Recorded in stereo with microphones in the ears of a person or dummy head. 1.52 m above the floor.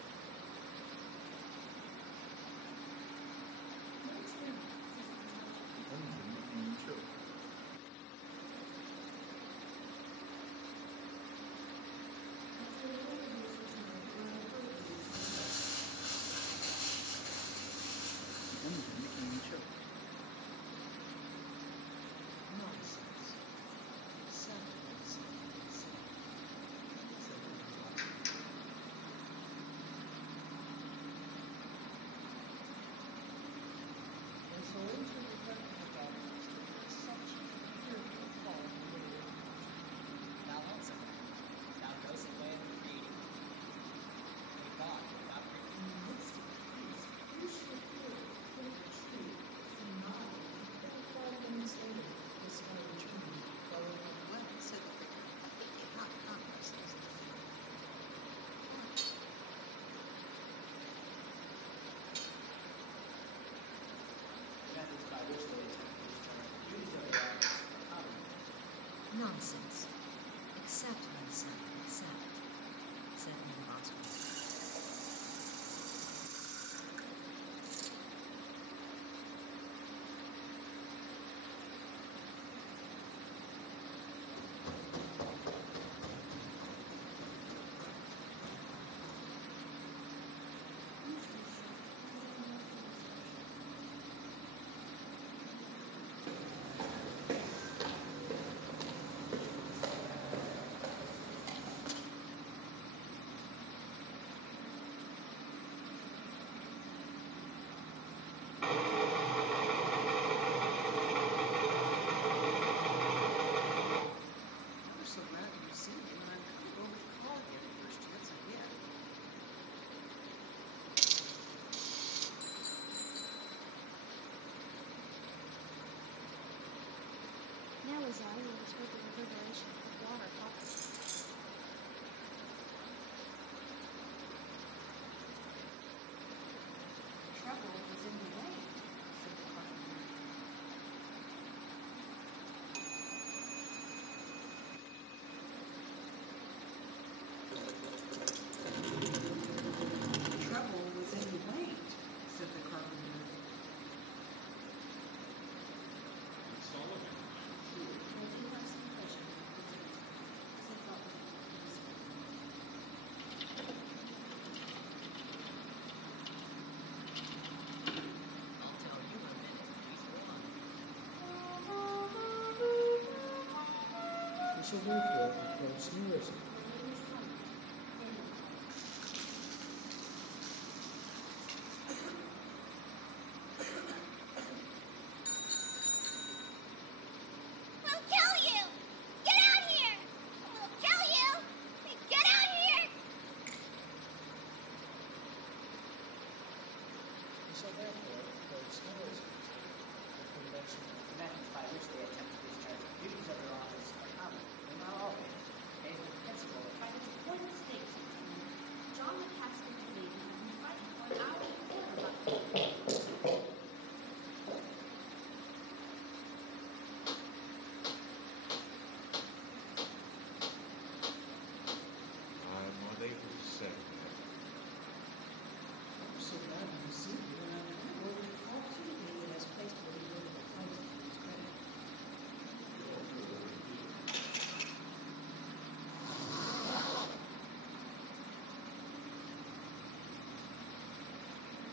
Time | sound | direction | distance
4.0 | a woman speaking | 50° left (ahead or behind) | 3 m
5.8 | a man speaking | 15° right (ahead or behind) | 1.5 m
12.6 | a woman speaking | 45° right (ahead or behind) | 6 m
14.8 | crumpling | 65° left (ahead or behind) | 6 m
18.5 | a man speaking | 45° left (ahead or behind) | 0.6 m
22.5 | a woman speaking | 35° left (ahead or behind) | 1.8 m
28.0 | a clap | 65° left (ahead or behind) | 1.4 m
34.5 | a woman speaking | 45° right (ahead or behind) | 1.8 m
40.5 | a man speaking | 65° right (ahead or behind) | 3 m
45.7 | a woman speaking | 75° left (ahead or behind) | 7.5 m
50.8 | a woman speaking | 60° right (ahead or behind) | 7 m
54.3 | a woman speaking | 70° left (ahead or behind) | 1.3 m
59.0 | hammering | 20° right (ahead or behind) | 3 m
64.6 | a man speaking | 75° left (ahead or behind) | 6.5 m
67.1 | a clap | 25° right (ahead or behind) | 4 m
69.1 | a woman speaking | 80° left | 1.4 m
74.0 | a running tap | 70° right (ahead or behind) | 2 m
77.6 | a dropped coin | 45° right (ahead or behind) | 1.9 m
84.4 | running footsteps | 70° left (ahead or behind) | 4.5 m
91.0 | a woman speaking | 55° right (ahead or behind) | 4 m
96.3 | footsteps | 25° right (ahead or behind) | 3.5 m
101.9 | a dropped coin | 75° left (ahead or behind) | 3.5 m
108.6 | a drill | 5° left (ahead or behind) | 4 m
114.9 | a man speaking | 60° left (ahead or behind) | 1.1 m
121.0 | a hiss | 45° right (ahead or behind) | 1.7 m
122.4 | a bicycle bell | 50° left (ahead or behind) | 3 m
127.8 | a woman speaking | 65° right (ahead or behind) | 0.6 m
130.6 | keys jangling | 40° right (ahead or behind) | 1.5 m
137.2 | a woman speaking | 10° left (ahead or behind) | 4 m
142.5 | a chime | 35° right (ahead or behind) | 1.4 m
147.5 | dripping | 25° right (ahead or behind) | 1.6 m
150.3 | a woman speaking | 15° left (ahead or behind) | 3.5 m
156.4 | a man speaking | 50° left (ahead or behind) | 6 m
158.1 | a woman speaking | 90° left | 5 m
163.2 | typing on a keyboard | 25° left (ahead or behind) | 4 m
168.6 | a man speaking | 70° left (ahead or behind) | 1.7 m
171.2 | a flute | 25° left (ahead or behind) | 2.5 m
174.6 | a man speaking | 85° left | 1.2 m
176.5 | a woman speaking | 45° right (ahead or behind) | 8.5 m
178.7 | a crack | centre (ahead or behind) | 9.5 m
181.9 | a cough | 30° right (ahead or behind) | 3 m
185.2 | a bicycle bell | 10° left (ahead or behind) | 3.5 m
187.8 | a shout | 15° right (ahead or behind) | 0.9 m
193.5 | a finger snap | 15° left (ahead or behind) | 5 m
197.5 | a man speaking | 25° right (ahead or behind) | 2.5 m
201.1 | a man speaking | 5° right (ahead or behind) | 4 m
206.8 | a woman speaking | 25° right (ahead or behind) | 4.5 m
211.1 | running footsteps | 45° left (ahead or behind) | 5 m
217.1 | a gunshot | 20° left (ahead or behind) | 0.6 m
222.4 | a man speaking | 45° left (ahead or behind) | 1.2 m
226.0 | a man speaking | 60° left (ahead or behind) | 3 m
228.7 | a man speaking | 75° left (ahead or behind) | 5.5 m
232.7 | a man speaking | 65° left (ahead or behind) | 8.5 m
234.1 | a camera shutter | 30° left (ahead or behind) | 3 m
235.9 | a zipper | 15° left (ahead or behind) | 2 m